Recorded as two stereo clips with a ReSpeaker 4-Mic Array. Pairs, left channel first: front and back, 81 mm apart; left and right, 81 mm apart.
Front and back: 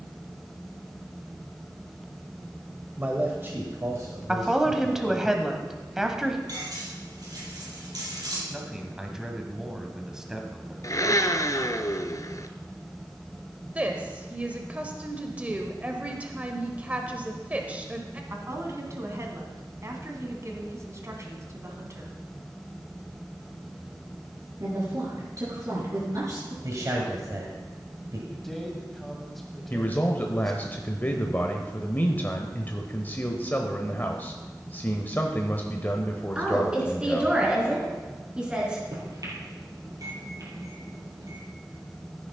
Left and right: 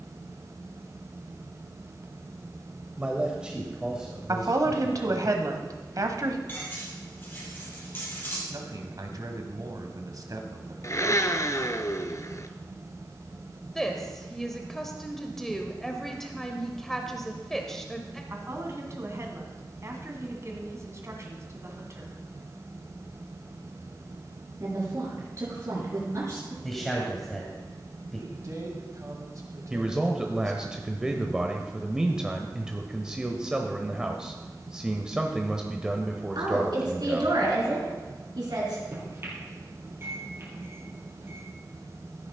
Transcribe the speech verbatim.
My left cheek also. I followed him to a headland. After he... Nothing I dreaded more than a stepmother. This he is accustomed to do every time he catches a fish. I followed him to a headland after he had given his instructions to the hunter. Then the flock took flight with much... They shouted that he resolved at last to convey the body for the meantime into a concealed cellar in the house, seeing something must be done before his daughter came down. Oh, it's Theodora, is it? He says...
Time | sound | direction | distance
3.0 | a man speaking | 145° right | 1.2 m
4.3 | a woman speaking | 95° right | 1.3 m
6.5 | cutlery clinking | 150° left | 5 m
8.5 | a man speaking | 100° right | 1.7 m
10.8 | a blender | 45° left | 0.8 m
13.8 | a woman speaking | 165° left | 1.0 m
18.3 | a woman speaking | 135° right | 2 m
24.6 | a woman speaking | 140° right | 5.5 m
26.6 | a man speaking | 175° left | 1.8 m
28.3 | a man speaking | 85° right | 2.5 m
29.7 | a man speaking | 20° right | 0.9 m
36.4 | a woman speaking | 105° right | 4 m
38.9 | a microwave | 145° right | 5.5 m